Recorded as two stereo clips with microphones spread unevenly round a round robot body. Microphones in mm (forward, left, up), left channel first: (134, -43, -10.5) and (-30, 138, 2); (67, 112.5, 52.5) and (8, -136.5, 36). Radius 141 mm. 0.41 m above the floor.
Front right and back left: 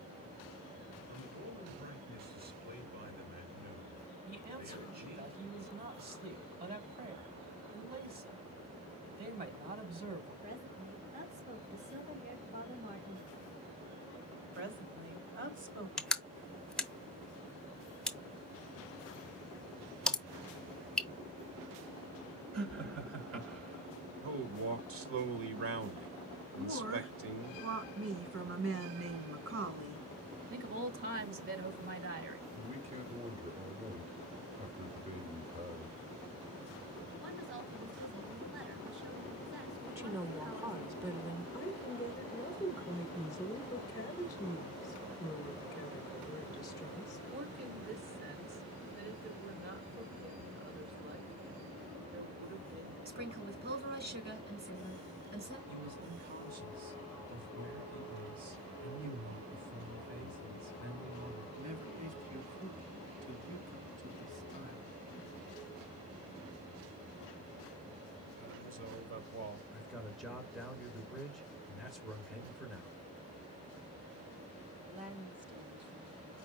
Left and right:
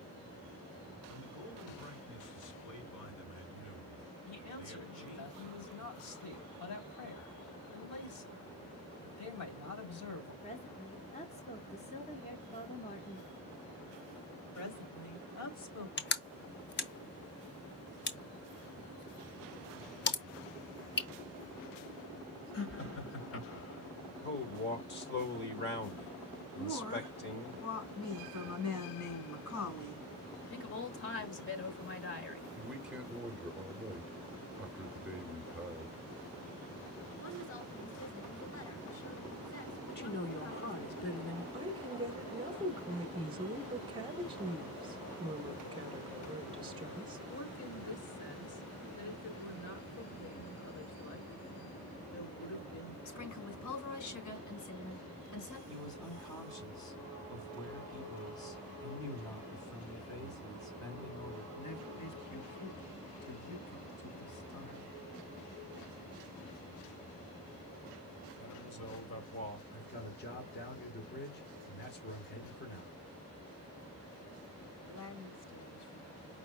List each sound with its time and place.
1.1 s a man speaking: 80° left, 4.5 m
4.3 s a man speaking: 85° left, 3 m
10.4 s a woman speaking: 115° left, 1.2 m
14.6 s a woman speaking: 95° left, 1.9 m
16.0 s crushing: 35° left, 1.0 m
22.5 s laughter: 110° left, 2.5 m
24.2 s a man speaking: 120° left, 1.3 m
26.6 s a woman speaking: 100° left, 3 m
30.5 s a woman speaking: 115° left, 1.8 m
32.5 s a man speaking: straight behind, 1.1 m
37.2 s a woman speaking: 105° left, 3 m
39.9 s a woman speaking: 55° left, 1.1 m
41.5 s a woman speaking: 90° right, 0.8 m
47.3 s a woman speaking: 90° left, 1.8 m
53.0 s a woman speaking: 85° left, 4.5 m
55.7 s a man speaking: 145° left, 1.5 m
61.6 s a man speaking: 75° left, 3 m
68.4 s a man speaking: 105° left, 1.5 m
69.7 s a man speaking: 40° left, 1.4 m
74.9 s a woman speaking: 75° left, 1.9 m